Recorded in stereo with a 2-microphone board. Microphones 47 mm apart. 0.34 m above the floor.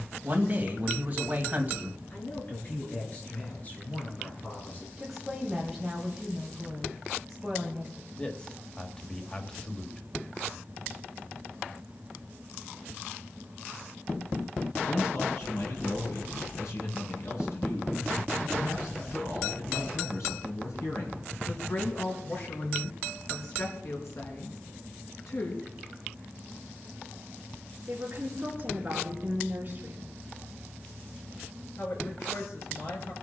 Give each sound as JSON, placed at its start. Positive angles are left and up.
{"t": 0.2, "sound": "a man speaking", "side_deg": -30, "distance_m": 2.5}
{"t": 2.1, "sound": "a woman speaking", "side_deg": 35, "distance_m": 4.5}
{"t": 5.0, "sound": "a woman speaking", "side_deg": 0, "distance_m": 2.5}
{"t": 8.2, "sound": "a man speaking", "side_deg": 20, "distance_m": 1.5}
{"t": 14.8, "sound": "a man speaking", "side_deg": 75, "distance_m": 7.5}
{"t": 21.5, "sound": "a woman speaking", "side_deg": 65, "distance_m": 4.0}
{"t": 27.9, "sound": "a woman speaking", "side_deg": -35, "distance_m": 4.5}
{"t": 31.8, "sound": "a woman speaking", "side_deg": 75, "distance_m": 6.0}